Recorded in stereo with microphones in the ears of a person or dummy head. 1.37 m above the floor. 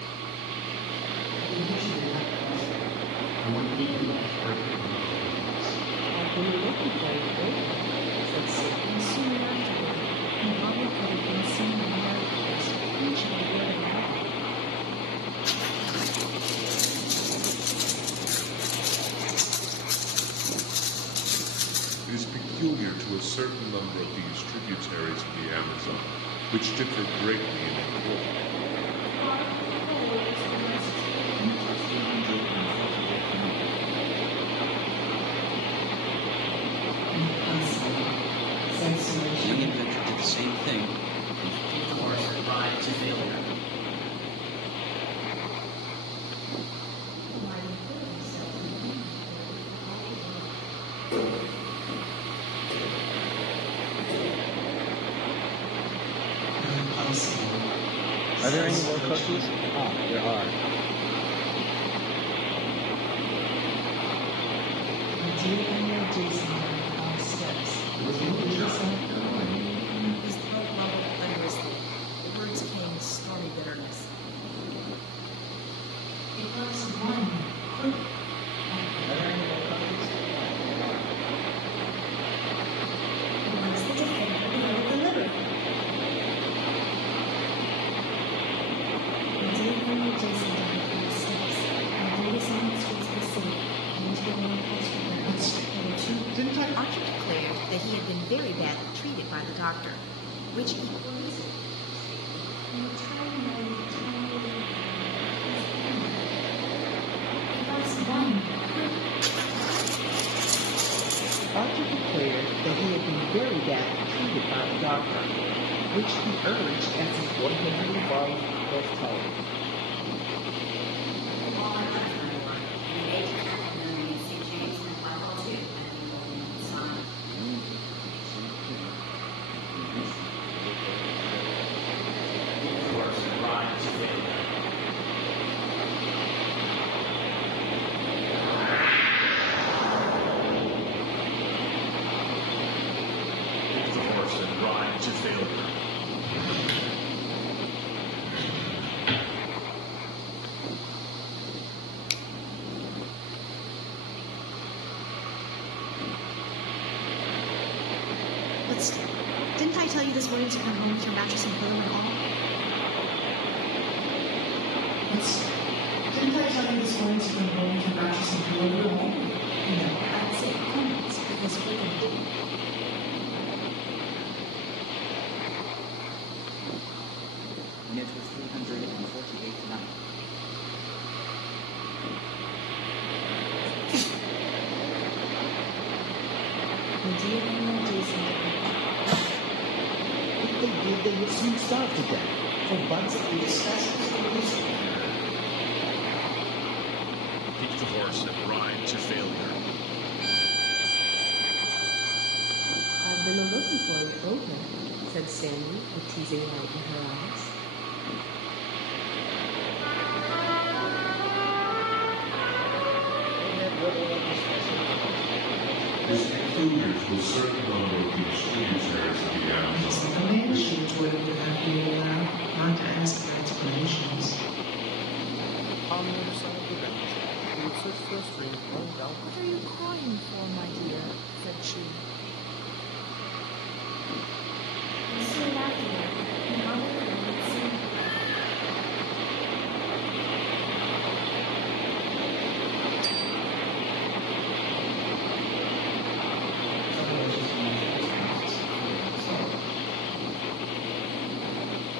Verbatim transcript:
It is peculiar to a certain number of these tributaries of the Amazon, which differ greatly in importance. We invented the same thing. People are survived to failure. Are there any more cookies? Ah, there are. His throat rumbled thunderously. The words came with stormy bitterness. A glass of wine. Are there any more cookies? Once the defender began to deliver. Jason died from the steps, and through the silent streets of the city, and into the long house Didn't I? Archer declared that he had been very badly treated by the doctor, which he was. Archer declared that he had been very badly treated by the doctor, which he urged as his boyhood above was told. To failure. But still, didn't I tell you this morning to come home with your mattress and pillow and all? But still, didn't I tell you this morning to come home with your mattress and pillow and all? No, I'd say comments because we can do it. And it was three hundred forty-eighth night. Medea and Jason if they did, they would soon starve to death. For months of the discussions were losing. Kick the horse and ride to failure. I've been looking for you, Oprah, said Sandy with teasing light in her eyes. It is peculiar to a certain number of these tributaries of the Amazon. The man she retorted without being allowed not to ask for explanations. On the other side of the bench, she would search for a stream flowing down. What are you crying for, my dear? Said she. And soon afterward, Muhammad would see.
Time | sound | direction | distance
1.4 | a man speaking | 25° right (ahead or behind) | 3.5 m
3.4 | a man speaking | 5° left (ahead or behind) | 6 m
6.1 | a woman speaking | 35° right (ahead or behind) | 0.8 m
8.9 | a woman speaking | 55° right (ahead or behind) | 1.4 m
15.5 | a zipper | 60° left (ahead or behind) | 1.3 m
22.1 | a man speaking | 55° right (ahead or behind) | 1.0 m
28.9 | a woman speaking | 65° left (ahead or behind) | 3 m
31.4 | a man speaking | 65° right (ahead or behind) | 0.9 m
37.1 | a woman speaking | 20° left (ahead or behind) | 2.5 m
39.4 | a man speaking | 55° right (ahead or behind) | 1.0 m
41.7 | a man speaking | 70° right (ahead or behind) | 3.5 m
47.1 | a woman speaking | 65° right (ahead or behind) | 2 m
51.1 | tapping | 45° left (ahead or behind) | 1.9 m
56.6 | a woman speaking | 5° left (ahead or behind) | 8 m
58.4 | a man speaking | centre (ahead or behind) | 0.5 m
65.2 | a woman speaking | 5° right (ahead or behind) | 1.8 m
68.0 | a man speaking | 70° right (ahead or behind) | 7 m
70.2 | a woman speaking | 75° left (ahead or behind) | 1.4 m
76.3 | a woman speaking | 15° right (ahead or behind) | 6.5 m
79.0 | a man speaking | 45° right (ahead or behind) | 3 m
83.5 | a woman speaking | 60° right (ahead or behind) | 3 m
89.4 | a woman speaking | 35° left (ahead or behind) | 1.7 m
95.3 | a woman speaking | 35° right (ahead or behind) | 1.8 m
96.8 | a woman speaking | 75° left (ahead or behind) | 0.8 m
101.0 | a woman speaking | 20° left (ahead or behind) | 4 m
102.7 | a woman speaking | 60° right (ahead or behind) | 5 m
107.5 | a woman speaking | centre (ahead or behind) | 4 m
109.2 | a zipper | 70° right (ahead or behind) | 0.8 m
111.5 | a woman speaking | 15° right (ahead or behind) | 1.0 m
117.4 | a man speaking | 20° left (ahead or behind) | 1.4 m
121.4 | a woman speaking | 45° left (ahead or behind) | 4.5 m
127.2 | a man speaking | 45° right (ahead or behind) | 0.6 m
132.6 | a man speaking | 20° left (ahead or behind) | 3.5 m
138.2 | a whoosh | 65° left (ahead or behind) | 5 m
143.7 | a man speaking | 80° right | 1.7 m
146.2 | a drawer | 50° right (ahead or behind) | 3.5 m
152.1 | a finger snap | 30° left (ahead or behind) | 0.6 m
158.7 | a woman speaking | 70° right (ahead or behind) | 0.9 m
165.1 | a woman speaking | 25° left (ahead or behind) | 6 m
168.7 | a woman speaking | 80° right | 3 m
172.0 | a cowbell | 80° right | 0.8 m
177.9 | a man speaking | 10° right (ahead or behind) | 1.5 m
183.7 | a sneeze | 55° right (ahead or behind) | 0.9 m
187.0 | a woman speaking | 5° left (ahead or behind) | 1.5 m
188.6 | a cupboard door | 30° right (ahead or behind) | 0.7 m
190.4 | a man speaking | 25° right (ahead or behind) | 0.7 m
193.3 | a man speaking | 15° left (ahead or behind) | 7.5 m
197.6 | a man speaking | 55° left (ahead or behind) | 0.7 m
200.2 | a violin | 5° right (ahead or behind) | 1.3 m
203.0 | a woman speaking | 55° right (ahead or behind) | 0.7 m
209.8 | a trumpet | 80° right | 4 m
213.4 | a man speaking | 25° right (ahead or behind) | 1.6 m
216.0 | a man speaking | 30° right (ahead or behind) | 4.5 m
219.7 | a woman speaking | 85° left | 3 m
225.8 | a man speaking | 30° left (ahead or behind) | 0.6 m
229.2 | a woman speaking | 75° right (ahead or behind) | 0.6 m
235.1 | a woman speaking | 5° left (ahead or behind) | 3 m
237.8 | a cat meowing | 30° left (ahead or behind) | 2.5 m
243.0 | a bell | 85° right | 0.6 m
246.9 | a man speaking | 50° right (ahead or behind) | 6.5 m